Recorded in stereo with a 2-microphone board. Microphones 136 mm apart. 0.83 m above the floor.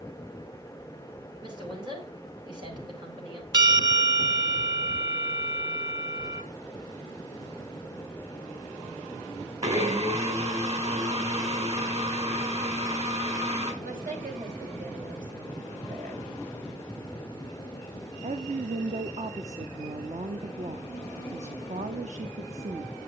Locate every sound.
1.4 s a woman speaking: 35° right (ahead or behind), 4.5 m
3.5 s a bell: 35° right (ahead or behind), 1.0 m
9.6 s a blender: 50° right (ahead or behind), 3 m
13.8 s a woman speaking: 80° right, 3.5 m
18.2 s a woman speaking: 60° right (ahead or behind), 0.7 m